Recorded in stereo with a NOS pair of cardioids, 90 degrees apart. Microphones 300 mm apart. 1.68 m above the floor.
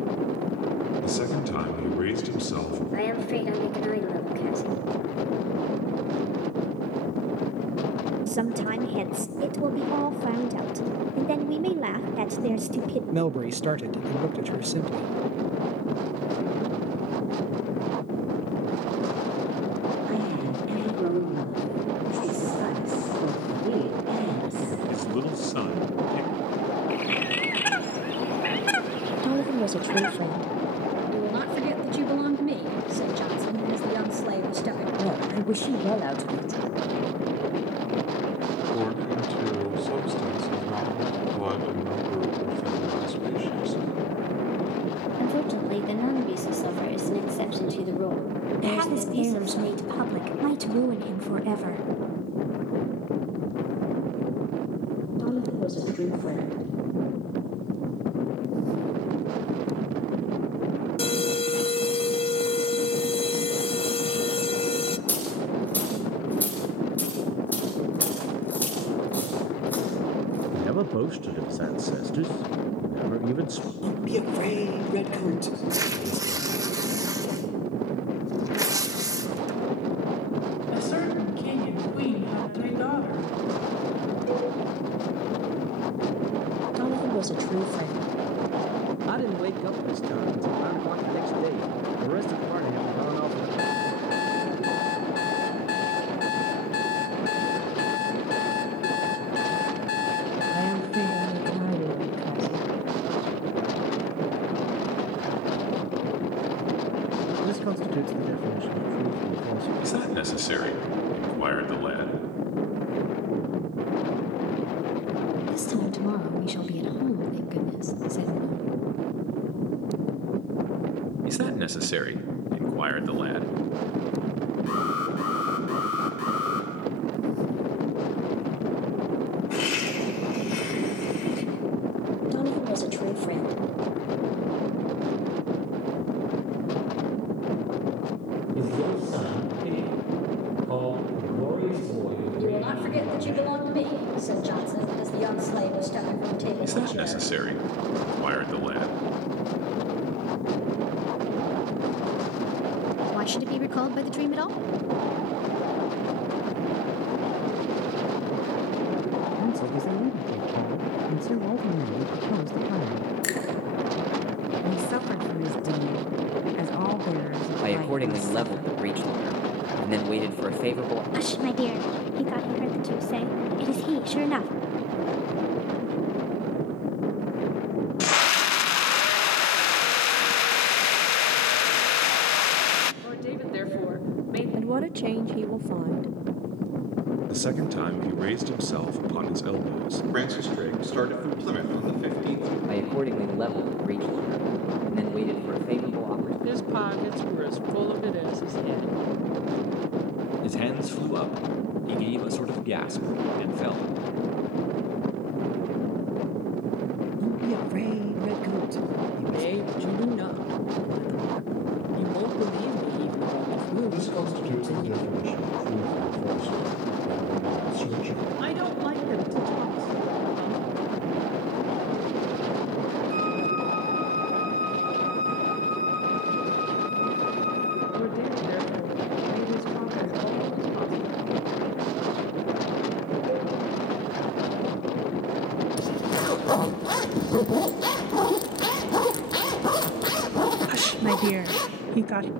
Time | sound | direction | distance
1.0 | a man speaking | 65° left | 5 m
2.9 | a woman speaking | 30° left | 4.5 m
8.3 | a woman speaking | 25° right | 0.7 m
13.1 | a man speaking | 20° right | 0.7 m
20.1 | a woman speaking | 40° right | 4.5 m
24.9 | a man speaking | 55° left | 2 m
26.9 | a bird | 5° left | 1.0 m
29.2 | a woman speaking | 15° right | 0.6 m
31.1 | a woman speaking | 35° right | 2.5 m
35.0 | a woman speaking | 10° left | 3 m
38.7 | a man speaking | straight ahead | 5.5 m
45.2 | a woman speaking | 20° left | 4 m
48.6 | a woman speaking | 60° right | 3 m
55.2 | a woman speaking | 15° left | 4 m
61.0 | an alarm | 20° left | 1.0 m
65.1 | a dropped coin | 5° left | 9.5 m
70.5 | a man speaking | 45° right | 0.8 m
73.8 | a man speaking | 20° left | 4.5 m
75.7 | tearing paper | 10° right | 1.7 m
80.7 | a woman speaking | 65° left | 9.5 m
84.3 | a cowbell | 55° right | 5.5 m
86.8 | a woman speaking | 15° right | 2 m
89.1 | a man speaking | 45° right | 0.7 m
93.6 | an alarm clock | 50° left | 3.5 m
100.5 | a woman speaking | 20° right | 3 m
107.4 | a man speaking | 45° right | 1.5 m
109.8 | a man speaking | 55° left | 4.5 m
115.5 | a woman speaking | 60° left | 3 m
121.3 | a man speaking | 50° right | 1.6 m
124.7 | an alarm | 50° left | 5.5 m
129.5 | laughter | 60° left | 7.5 m
132.3 | a woman speaking | 20° left | 4.5 m
138.6 | a man speaking | 20° right | 7.5 m
142.4 | a woman speaking | 35° left | 9 m
146.6 | a man speaking | 55° right | 2.5 m
153.1 | a woman speaking | 50° left | 0.8 m
159.4 | a man speaking | 45° left | 0.8 m
163.2 | a finger snap | 50° left | 3.5 m
164.6 | a woman speaking | 40° left | 1.8 m
167.6 | a man speaking | 5° right | 1.2 m
171.1 | a woman speaking | straight ahead | 2.5 m
178.0 | a scream | 65° left | 1.0 m
183.0 | a woman speaking | 50° left | 4 m
184.6 | a woman speaking | 30° right | 0.8 m
187.3 | a man speaking | 45° right | 1.6 m
190.1 | a man speaking | 50° right | 6 m
192.7 | a man speaking | 5° right | 1.9 m
196.4 | a woman speaking | 50° right | 1.0 m
200.4 | a man speaking | 60° left | 2.5 m
207.2 | a man speaking | 30° right | 0.9 m
209.3 | a woman speaking | 45° left | 2.0 m
213.9 | a man speaking | 25° left | 9 m
218.4 | a woman speaking | 40° right | 2.5 m
223.1 | a flute | 25° right | 6 m
227.9 | a woman speaking | 50° left | 2.5 m
233.3 | a cowbell | 35° right | 3 m
235.8 | a zipper | 15° left | 1.7 m
240.7 | a woman speaking | 35° right | 0.7 m